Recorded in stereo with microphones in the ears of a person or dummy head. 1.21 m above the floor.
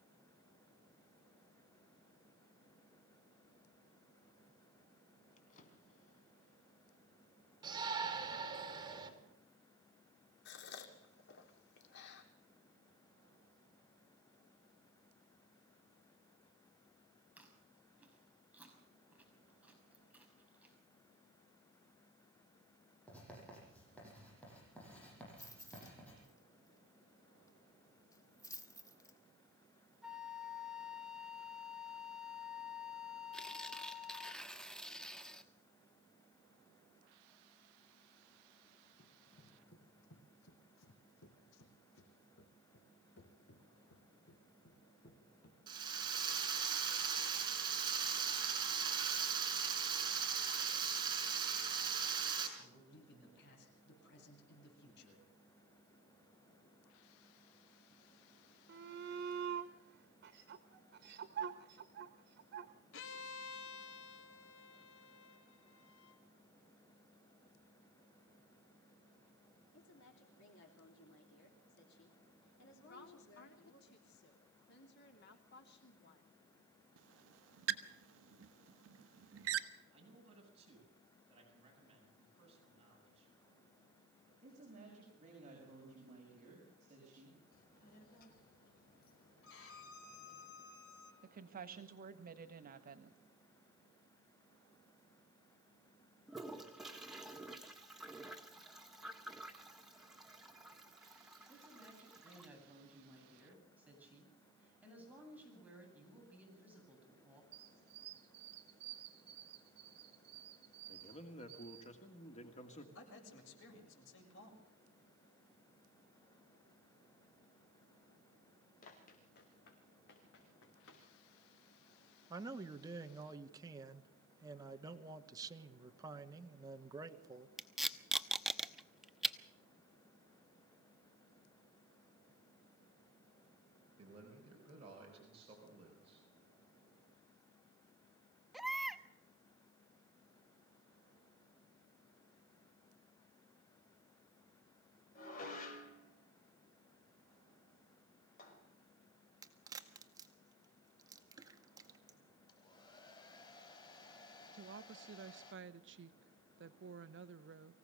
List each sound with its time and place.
5.4 s a drawer: 50° left (ahead or behind), 3.5 m
7.6 s a shout: 30° right (ahead or behind), 4 m
10.4 s a gasp: 60° left (ahead or behind), 2 m
17.4 s chewing: 10° right (ahead or behind), 6 m
23.1 s writing: 5° left (ahead or behind), 9.5 m
25.4 s keys jangling: 20° left (ahead or behind), 1.4 m
30.0 s a flute: 5° right (ahead or behind), 0.7 m
33.3 s tearing paper: centre (ahead or behind), 1.6 m
39.0 s running footsteps: 55° left (ahead or behind), 3 m
45.7 s a drill: 30° right (ahead or behind), 5 m
52.6 s a man speaking: 60° left (ahead or behind), 7 m
58.7 s a shout: 55° right (ahead or behind), 1.4 m
62.9 s a violin: 75° left (ahead or behind), 2.5 m
69.7 s a woman speaking: 70° left (ahead or behind), 3 m
72.9 s a woman speaking: 60° left (ahead or behind), 2.5 m
77.0 s a squeak: 75° right (ahead or behind), 1.1 m
79.9 s a man speaking: 35° right (ahead or behind), 8 m
84.4 s a woman speaking: 45° right (ahead or behind), 6.5 m
87.5 s a child speaking: 55° left (ahead or behind), 4.5 m
89.4 s a violin: 75° left (ahead or behind), 4 m
91.2 s a woman speaking: 45° right (ahead or behind), 1.4 m
96.3 s a toilet flushing: centre (ahead or behind), 1.3 m
101.5 s a woman speaking: 10° right (ahead or behind), 8 m
107.5 s a squeak: 65° right (ahead or behind), 1.6 m
110.9 s a man speaking: 35° left (ahead or behind), 2.0 m
113.0 s a man speaking: 75° left (ahead or behind), 6.5 m
118.8 s running footsteps: 50° left (ahead or behind), 4.5 m; by 121.0 s 75° left (ahead or behind), 4.5 m
122.3 s a man speaking: 25° right (ahead or behind), 1.4 m
127.6 s tape being pulled: 5° right (ahead or behind), 0.9 m
134.0 s a man speaking: 35° right (ahead or behind), 4.5 m
138.5 s a baby crying: centre (ahead or behind), 1.1 m
145.2 s dishes clattering: 50° left (ahead or behind), 4 m
149.4 s a crack: 20° right (ahead or behind), 1.7 m
152.5 s a hair dryer: 25° left (ahead or behind), 3.5 m
154.5 s a woman speaking: 55° right (ahead or behind), 0.9 m